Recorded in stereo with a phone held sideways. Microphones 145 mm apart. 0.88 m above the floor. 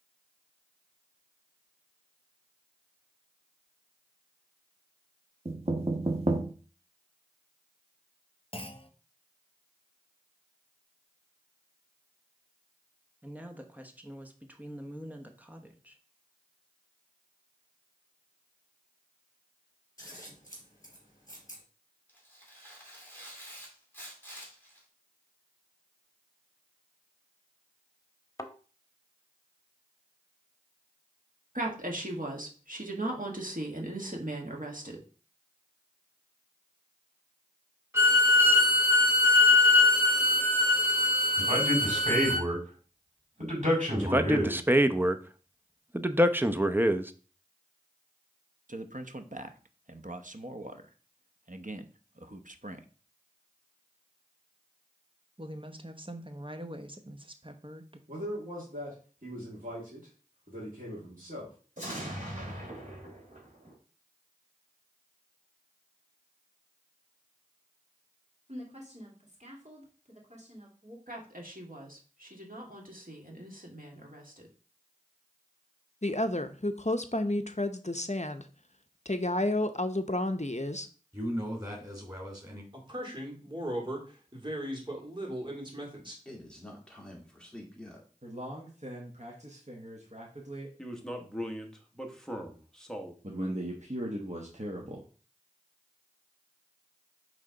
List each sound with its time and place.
5.5 s knocking: 45° right (ahead or behind), 1.0 m
8.5 s a clunk: 40° left (ahead or behind), 0.6 m
13.2 s a woman speaking: 10° right (ahead or behind), 1.0 m
20.0 s scissors: 25° left (ahead or behind), 3 m
22.1 s tearing paper: 15° left (ahead or behind), 2.5 m
28.4 s a thud: 25° left (ahead or behind), 0.7 m
31.6 s a woman speaking: 70° right (ahead or behind), 1.5 m
37.9 s a violin: 15° right (ahead or behind), 3 m
41.4 s a man speaking: 55° right (ahead or behind), 5 m
44.0 s a man speaking: 15° right (ahead or behind), 0.5 m
48.7 s a man speaking: 65° right (ahead or behind), 0.8 m
55.4 s a woman speaking: 35° right (ahead or behind), 0.8 m
58.1 s a man speaking: 65° right (ahead or behind), 2.5 m
61.8 s an explosion: 55° right (ahead or behind), 3.5 m
68.5 s a woman speaking: 55° right (ahead or behind), 2 m
71.1 s a woman speaking: 75° right (ahead or behind), 1.9 m
76.0 s a woman speaking: 50° left (ahead or behind), 0.6 m
81.1 s a man speaking: 25° right (ahead or behind), 2.5 m
82.7 s a man speaking: 35° right (ahead or behind), 2 m
86.2 s a man speaking: 5° left (ahead or behind), 1.8 m
88.2 s a man speaking: 55° right (ahead or behind), 1.3 m
90.8 s a man speaking: 5° left (ahead or behind), 1.2 m
93.2 s a man speaking: 55° right (ahead or behind), 1.0 m